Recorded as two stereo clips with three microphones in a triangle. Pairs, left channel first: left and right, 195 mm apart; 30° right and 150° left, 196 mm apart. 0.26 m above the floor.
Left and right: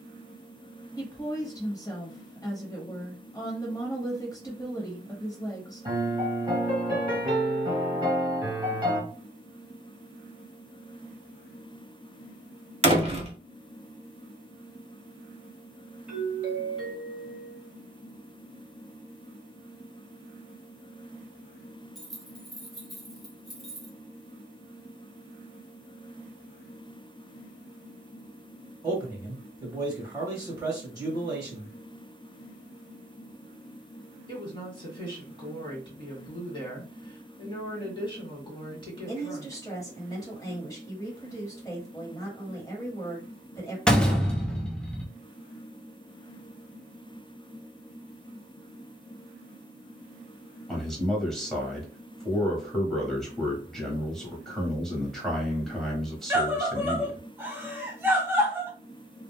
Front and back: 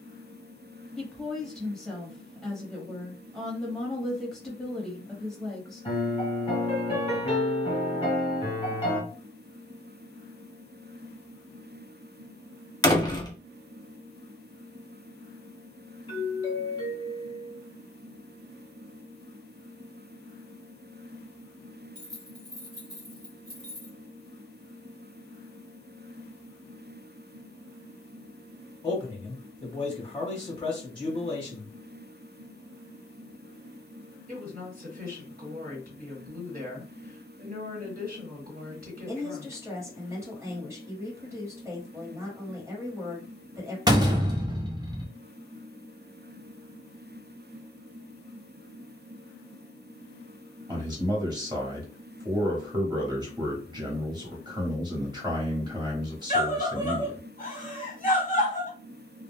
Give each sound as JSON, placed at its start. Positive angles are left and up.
{"t": 1.0, "sound": "a woman speaking", "azimuth_deg": 55, "distance_m": 0.9}
{"t": 5.8, "sound": "a piano", "azimuth_deg": -55, "distance_m": 1.4}
{"t": 12.8, "sound": "a door slam", "azimuth_deg": -80, "distance_m": 0.7}
{"t": 16.1, "sound": "a doorbell", "azimuth_deg": -10, "distance_m": 1.5}
{"t": 21.9, "sound": "keys jangling", "azimuth_deg": 180, "distance_m": 1.2}
{"t": 28.8, "sound": "a man speaking", "azimuth_deg": -40, "distance_m": 0.9}
{"t": 34.3, "sound": "a woman speaking", "azimuth_deg": 145, "distance_m": 1.7}
{"t": 39.1, "sound": "a woman speaking", "azimuth_deg": 115, "distance_m": 1.2}
{"t": 43.9, "sound": "a door slam", "azimuth_deg": 165, "distance_m": 0.7}
{"t": 50.7, "sound": "a man speaking", "azimuth_deg": 175, "distance_m": 1.1}
{"t": 56.3, "sound": "a scream", "azimuth_deg": -15, "distance_m": 1.1}